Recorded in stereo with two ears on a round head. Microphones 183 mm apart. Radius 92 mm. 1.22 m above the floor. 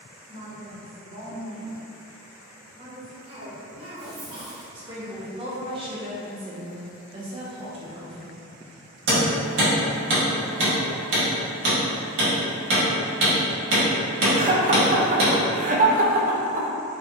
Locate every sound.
0.3 s a woman speaking: 35° right (ahead or behind), 1.0 m
3.2 s a cough: 25° right (ahead or behind), 1.4 m
4.8 s a woman speaking: 25° right (ahead or behind), 0.5 m
9.1 s hammering: 65° right (ahead or behind), 1.6 m
14.4 s laughter: 40° right (ahead or behind), 0.5 m